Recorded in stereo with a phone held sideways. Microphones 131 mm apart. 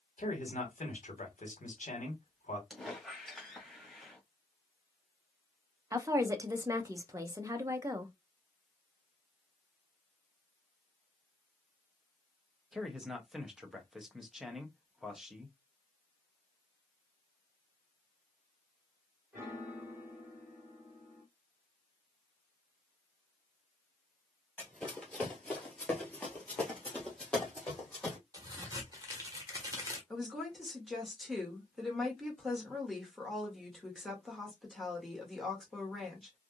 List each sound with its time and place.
0.2 s a man speaking: 75° left (ahead or behind), 1.6 m
2.7 s a squeak: centre (ahead or behind), 1.3 m
5.9 s a woman speaking: 25° right (ahead or behind), 0.7 m
12.7 s a man speaking: 5° right (ahead or behind), 0.9 m
19.3 s a piano: 20° right (ahead or behind), 1.8 m
24.6 s running footsteps: 5° left (ahead or behind), 1.5 m; by 28.2 s 10° left (ahead or behind), 2.5 m
28.3 s a crack: 25° right (ahead or behind), 1.1 m
30.1 s a woman speaking: centre (ahead or behind), 1.5 m